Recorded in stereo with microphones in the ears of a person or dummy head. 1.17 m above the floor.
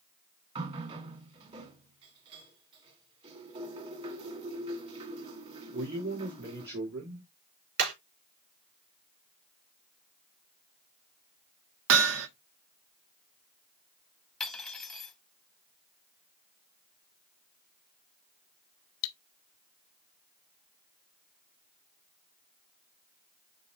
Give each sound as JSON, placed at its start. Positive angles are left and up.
{"t": 0.6, "sound": "a running tap", "side_deg": -35, "distance_m": 2.0}
{"t": 5.7, "sound": "a man speaking", "side_deg": -75, "distance_m": 3.0}
{"t": 7.8, "sound": "hammering", "side_deg": -55, "distance_m": 5.5}
{"t": 11.9, "sound": "hammering", "side_deg": -75, "distance_m": 1.3}
{"t": 14.4, "sound": "cutlery clinking", "side_deg": 0, "distance_m": 1.0}
{"t": 19.0, "sound": "cutlery clinking", "side_deg": 70, "distance_m": 0.9}